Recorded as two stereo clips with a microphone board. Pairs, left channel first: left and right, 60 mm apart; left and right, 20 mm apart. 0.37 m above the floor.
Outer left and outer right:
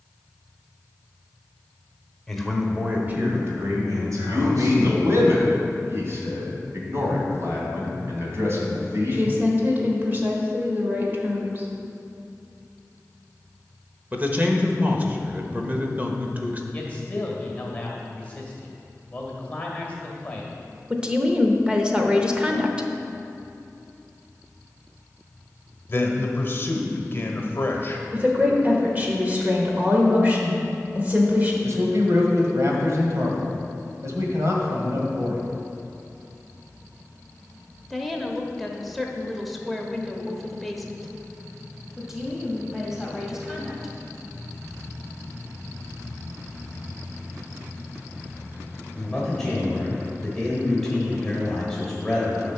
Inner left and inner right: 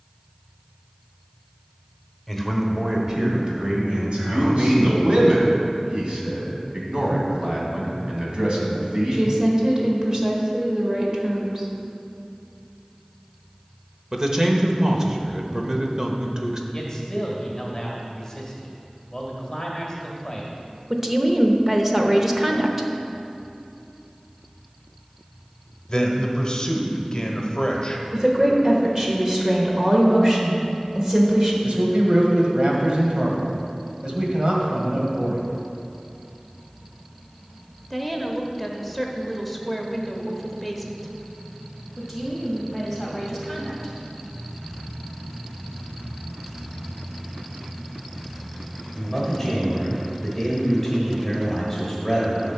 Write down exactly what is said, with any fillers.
And when the boy appeared at the great man's "You house, mean the women," he said, ignoring Gladwin and addressing the thief. She assented in precisely the right terms. But the change of posture had permitted Duncan to ex- Yet still he held out and resisted, while the climax of the play... What do you mean by this outrageous conduct? Then the pursuit began afresh. With a great effort she restrained all emotion, and simply sh- This will be roofed with rafters and tarpaulin, as we cannot promise of boarding. Diana looked at a certain little square window over the basement. What do you mean by this outrageous conduct? In the month of January, the daily routine in Caroline's was rather unpredictable.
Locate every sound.
2.3 s a man speaking: 5° left (ahead or behind), 1.4 m; by 5.3 s 70° right (ahead or behind), 3.5 m
4.3 s a man speaking: 45° right (ahead or behind), 2 m
9.1 s a woman speaking: 35° right (ahead or behind), 1.6 m
14.1 s a man speaking: 30° right (ahead or behind), 1.0 m
16.7 s a man speaking: 20° left (ahead or behind), 1.9 m
20.9 s a woman speaking: 15° right (ahead or behind), 0.8 m
25.9 s a man speaking: 35° left (ahead or behind), 1.2 m
28.1 s a woman speaking: 25° right (ahead or behind), 1.5 m
31.6 s a man speaking: 55° right (ahead or behind), 1.6 m
37.9 s a woman speaking: centre (ahead or behind), 1.0 m
42.0 s a woman speaking: 5° right (ahead or behind), 2 m
48.9 s a man speaking: 10° left (ahead or behind), 1.5 m